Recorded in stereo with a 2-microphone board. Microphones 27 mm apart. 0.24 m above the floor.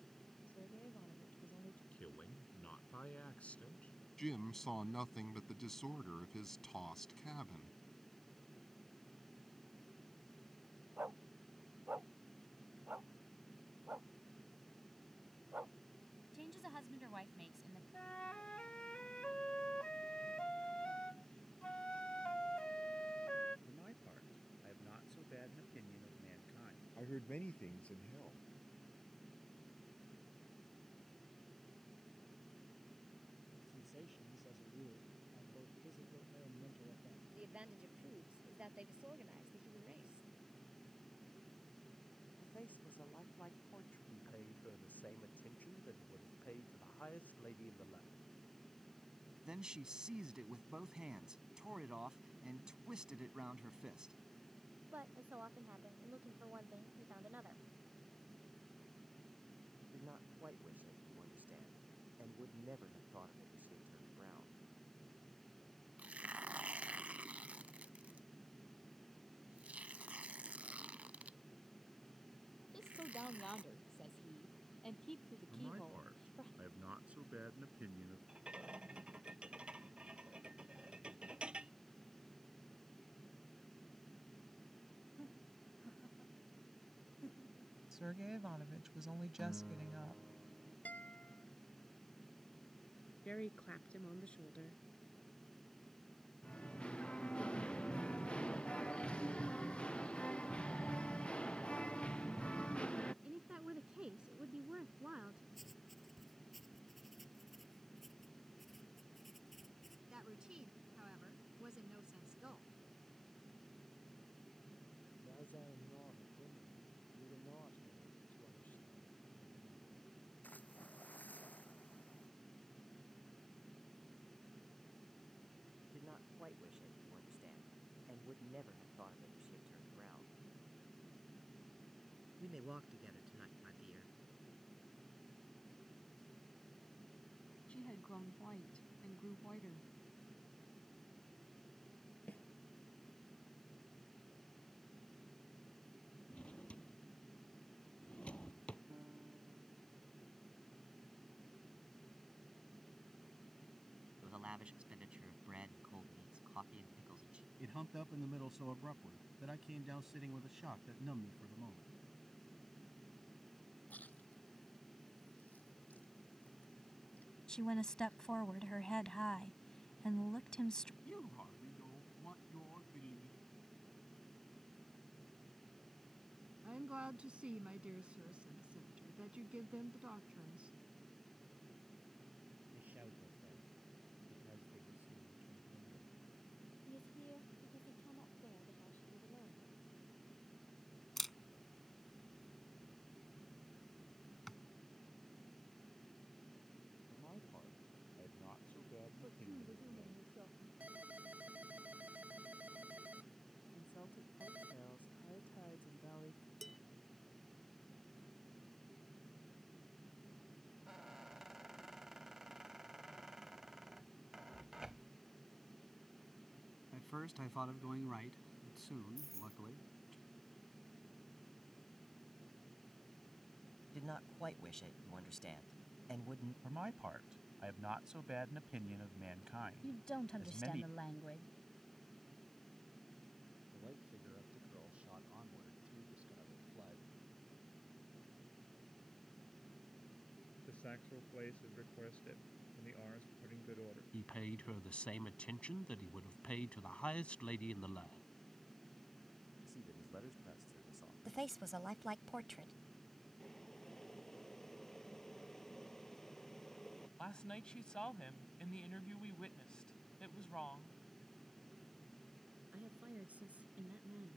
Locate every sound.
0.5 s a woman speaking: 75° left (ahead or behind)
1.9 s a man speaking: 50° left (ahead or behind)
4.2 s a man speaking: 15° left (ahead or behind)
11.0 s a dog barking: 70° right (ahead or behind)
16.3 s a woman speaking: centre (ahead or behind)
17.9 s a flute: 40° left (ahead or behind)
23.7 s a man speaking: 15° left (ahead or behind)
27.0 s a man speaking: 50° left (ahead or behind)
33.7 s a man speaking: centre (ahead or behind)
37.3 s a woman speaking: 40° right (ahead or behind)
42.4 s a woman speaking: 70° left (ahead or behind)
44.1 s a man speaking: 70° left (ahead or behind)
49.4 s a man speaking: 30° right (ahead or behind)
54.9 s a woman speaking: 85° right
59.9 s a man speaking: 75° right (ahead or behind)
66.0 s tearing paper: 60° right (ahead or behind)
72.6 s a woman speaking: 20° left (ahead or behind)
75.5 s a man speaking: 55° right (ahead or behind)
78.3 s a rattle: 35° right (ahead or behind)
85.2 s laughter: 25° left (ahead or behind)
87.9 s a woman speaking: 15° right (ahead or behind)
89.4 s a guitar: 10° left (ahead or behind)
90.8 s a guitar: 75° left (ahead or behind)
93.2 s a woman speaking: 40° left (ahead or behind)
96.4 s singing: 40° left (ahead or behind)
103.2 s a woman speaking: 35° right (ahead or behind)
105.5 s writing: centre (ahead or behind)
110.1 s a woman speaking: 25° right (ahead or behind)
115.2 s a man speaking: 80° left
120.4 s a splash: 85° left
125.9 s a man speaking: 25° right (ahead or behind)
132.4 s a man speaking: 20° right (ahead or behind)
137.7 s a woman speaking: 40° left (ahead or behind)
142.3 s a snare drum: 80° left
146.3 s a drawer: 45° left (ahead or behind)
148.9 s a piano: 75° right (ahead or behind)
154.2 s a man speaking: 40° right (ahead or behind)
157.6 s a man speaking: 15° right (ahead or behind)
163.9 s a splash: 70° left (ahead or behind)
167.5 s a woman speaking: 25° left (ahead or behind)
171.0 s a man speaking: 40° left (ahead or behind)
176.6 s a woman speaking: 40° right (ahead or behind)
182.7 s a man speaking: 70° right (ahead or behind)
186.9 s a woman speaking: 75° left (ahead or behind)
191.2 s a camera shutter: 10° left (ahead or behind)
197.1 s a man speaking: 55° left (ahead or behind)
199.2 s a woman speaking: 75° right (ahead or behind)
200.8 s a ringtone: 60° right (ahead or behind)
203.7 s a woman speaking: 85° left
206.6 s dishes clattering: centre (ahead or behind)
210.9 s a squeak: 20° right (ahead or behind)
216.9 s a man speaking: 5° left (ahead or behind)
219.2 s keys jangling: centre (ahead or behind)
223.9 s a man speaking: 15° left (ahead or behind)
226.6 s a man speaking: 25° right (ahead or behind)
229.8 s a woman speaking: 25° left (ahead or behind)
233.7 s a man speaking: 50° right (ahead or behind)
240.7 s a man speaking: 50° left (ahead or behind)
244.1 s a man speaking: 45° left (ahead or behind)
249.6 s a man speaking: centre (ahead or behind)
251.2 s a woman speaking: 5° left (ahead or behind)
253.4 s boiling: 15° left (ahead or behind)
257.2 s a woman speaking: 30° left (ahead or behind)
262.7 s a woman speaking: 65° right (ahead or behind)